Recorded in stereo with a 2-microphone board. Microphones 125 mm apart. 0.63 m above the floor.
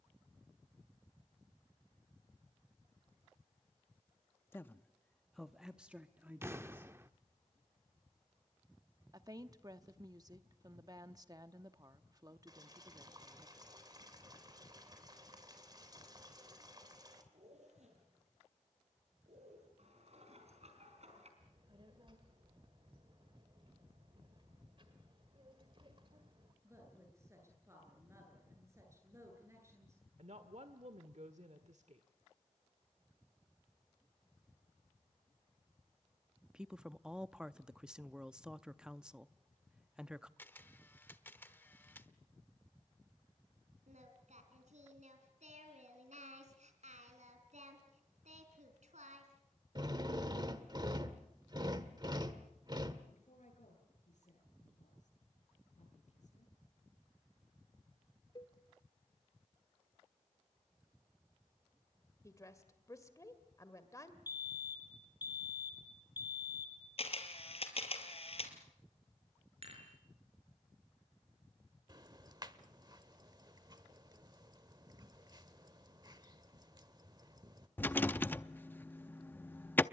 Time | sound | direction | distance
4.5 | a man speaking | 20° left (ahead or behind) | 0.9 m
6.4 | an explosion | 20° right (ahead or behind) | 0.6 m
9.1 | a woman speaking | 30° right (ahead or behind) | 1.0 m
12.5 | boiling | 35° right (ahead or behind) | 3 m
17.3 | a zipper | 65° right (ahead or behind) | 8 m
19.8 | dishes clattering | 60° right (ahead or behind) | 4.5 m
21.4 | a child speaking | 45° right (ahead or behind) | 2 m
26.6 | a woman speaking | 20° right (ahead or behind) | 10 m
30.2 | a woman speaking | 65° right (ahead or behind) | 1.4 m
36.5 | a woman speaking | 5° right (ahead or behind) | 0.5 m
40.4 | a camera shutter | 15° left (ahead or behind) | 1.0 m
43.9 | singing | 70° right (ahead or behind) | 3.5 m
49.8 | a drill | 35° right (ahead or behind) | 1.5 m
53.1 | a woman speaking | 75° left (ahead or behind) | 9 m
58.4 | a cowbell | 40° left (ahead or behind) | 1.6 m
62.2 | a woman speaking | 25° left (ahead or behind) | 2.0 m
64.3 | a fire alarm | 15° right (ahead or behind) | 2.5 m
67.0 | a camera shutter | 50° left (ahead or behind) | 2.5 m
69.6 | dishes clattering | 55° right (ahead or behind) | 5.5 m
71.9 | ticking | 35° right (ahead or behind) | 1.0 m
77.8 | a rattle | 15° left (ahead or behind) | 0.6 m